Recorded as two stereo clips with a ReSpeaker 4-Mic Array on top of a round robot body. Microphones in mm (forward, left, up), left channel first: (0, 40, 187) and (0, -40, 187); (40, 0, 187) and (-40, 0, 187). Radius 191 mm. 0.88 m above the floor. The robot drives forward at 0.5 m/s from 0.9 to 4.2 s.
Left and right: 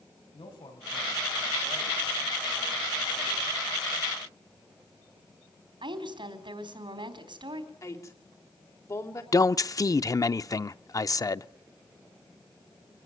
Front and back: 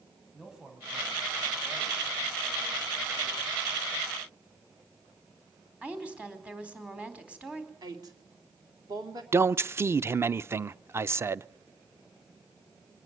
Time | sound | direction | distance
0.3 | a man speaking | 100° left | 7 m
5.8 | a woman speaking | 105° right | 4 m
7.8 | a woman speaking | 140° left | 3.5 m
9.3 | a man speaking | 125° left | 0.7 m